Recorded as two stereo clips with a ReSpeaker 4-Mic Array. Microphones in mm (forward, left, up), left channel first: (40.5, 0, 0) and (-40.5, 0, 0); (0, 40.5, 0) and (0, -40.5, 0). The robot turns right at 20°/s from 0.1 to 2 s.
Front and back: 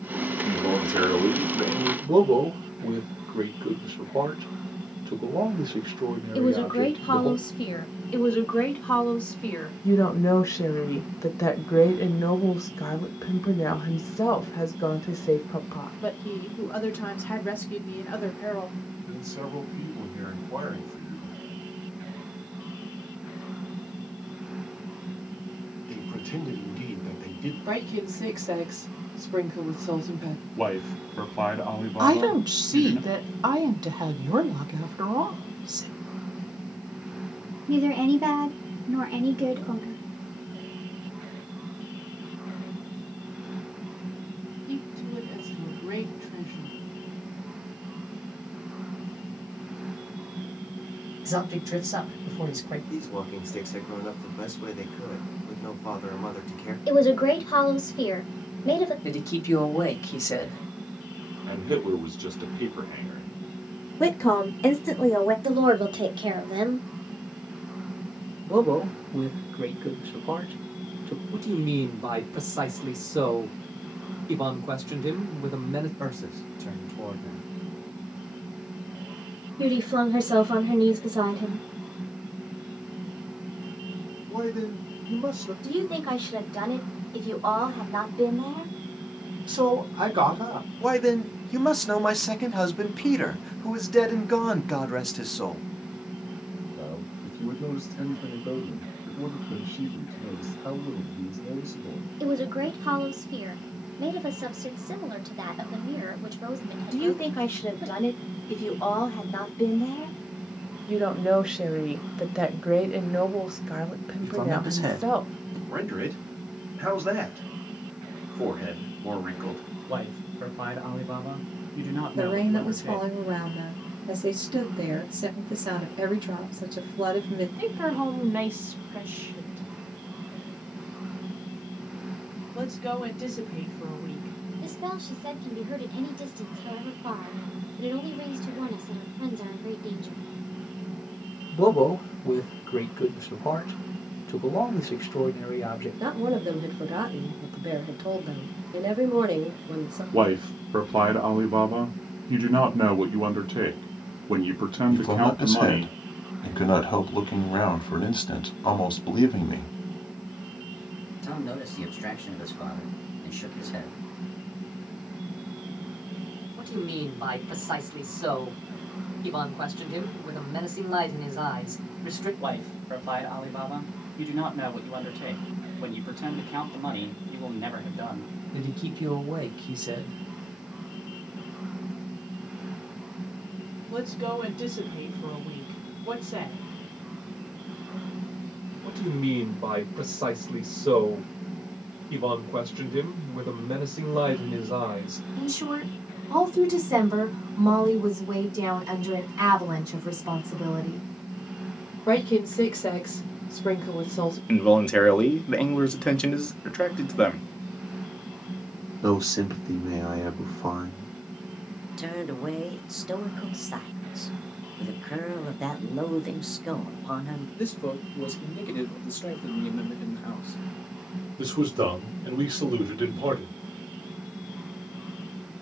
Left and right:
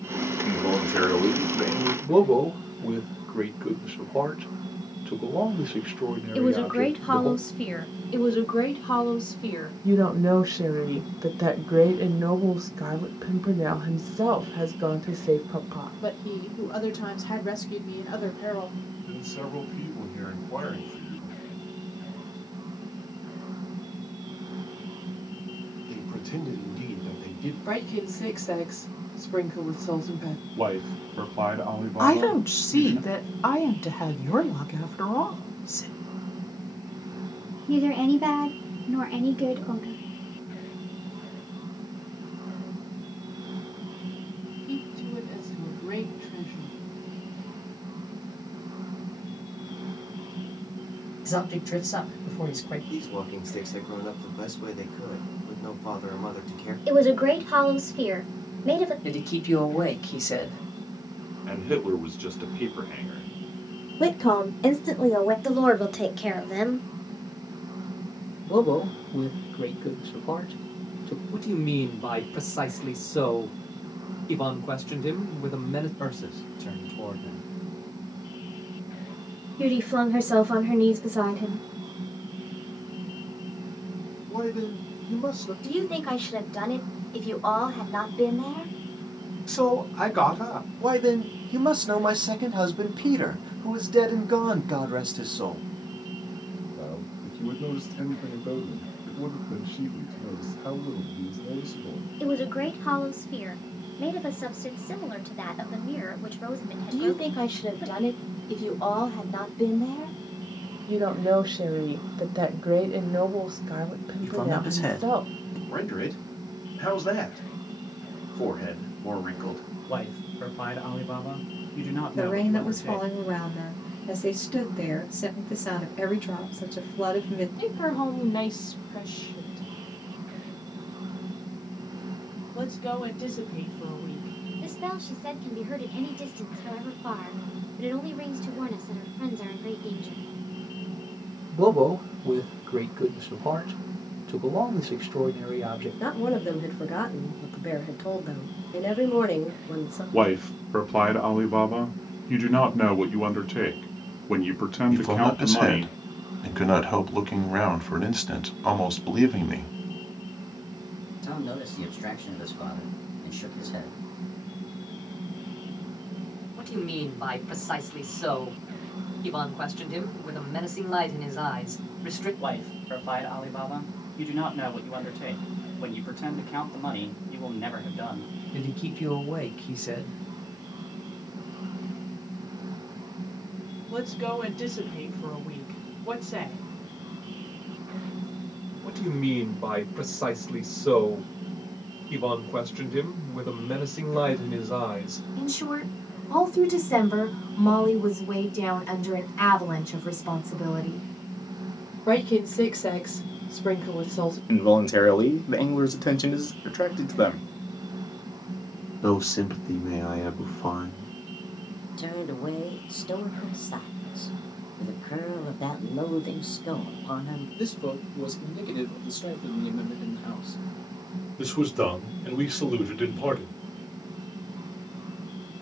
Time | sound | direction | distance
0.5 | a man speaking | 145° left | 1.4 m
2.0 | a man speaking | 165° right | 0.8 m
6.3 | a woman speaking | 10° left | 0.6 m
8.1 | a woman speaking | 75° left | 1.0 m
9.8 | a woman speaking | 50° right | 0.7 m
16.0 | a woman speaking | 65° left | 0.7 m
19.1 | a man speaking | 140° left | 1.7 m
25.9 | a man speaking | 75° left | 1.1 m
27.6 | a woman speaking | 140° left | 1.2 m
30.6 | a man speaking | 85° right | 0.5 m
32.0 | a woman speaking | 145° left | 0.6 m
37.7 | a woman speaking | 140° right | 0.5 m
44.7 | a woman speaking | 130° left | 1.6 m
51.2 | a man speaking | 135° left | 1.7 m
52.9 | a man speaking | 65° left | 1.2 m
56.9 | a woman speaking | 40° right | 0.6 m
59.0 | a man speaking | 50° left | 0.8 m
61.5 | a man speaking | 155° right | 1.1 m
64.0 | a woman speaking | 60° left | 1.0 m
65.4 | a woman speaking | 175° right | 0.6 m
68.4 | a man speaking | 115° left | 0.6 m
71.3 | a man speaking | 130° left | 1.1 m
76.0 | a man speaking | 130° left | 1.2 m
79.6 | a woman speaking | 155° right | 0.7 m
84.3 | a man speaking | 120° left | 1.0 m
85.6 | a woman speaking | 160° left | 1.4 m
89.5 | a man speaking | 170° left | 1.0 m
90.8 | a man speaking | 85° right | 0.5 m
96.8 | a man speaking | 125° left | 1.4 m
102.2 | a woman speaking | 155° left | 0.6 m
106.9 | a woman speaking | 60° left | 0.9 m
110.9 | a woman speaking | 100° right | 0.5 m
114.2 | a man speaking | 145° left | 0.7 m
115.7 | a man speaking | 120° left | 1.1 m
119.9 | a man speaking | 145° left | 0.7 m
122.2 | a woman speaking | 160° left | 1.0 m
127.6 | a woman speaking | 115° left | 0.8 m
132.6 | a woman speaking | 95° left | 1.0 m
134.6 | a woman speaking | 165° right | 0.8 m
141.5 | a man speaking | 50° right | 0.6 m
146.0 | a woman speaking | 145° left | 0.7 m
150.1 | a man speaking | 175° right | 0.5 m
154.9 | a man speaking | 5° right | 0.6 m
161.2 | a man speaking | 70° left | 1.3 m
166.6 | a man speaking | 165° left | 1.4 m
172.4 | a man speaking | 145° left | 1.6 m
178.5 | a man speaking | 160° left | 0.8 m
183.9 | a woman speaking | straight behind | 1.0 m
188.8 | a man speaking | 170° right | 0.9 m
195.4 | a woman speaking | 145° left | 1.6 m
202.1 | a woman speaking | 60° left | 0.7 m
204.5 | a man speaking | 75° left | 0.5 m
209.0 | a man speaking | 140° left | 1.0 m
212.0 | a woman speaking | 95° left | 0.6 m
217.6 | a man speaking | 65° left | 0.9 m
221.4 | a man speaking | 170° right | 1.2 m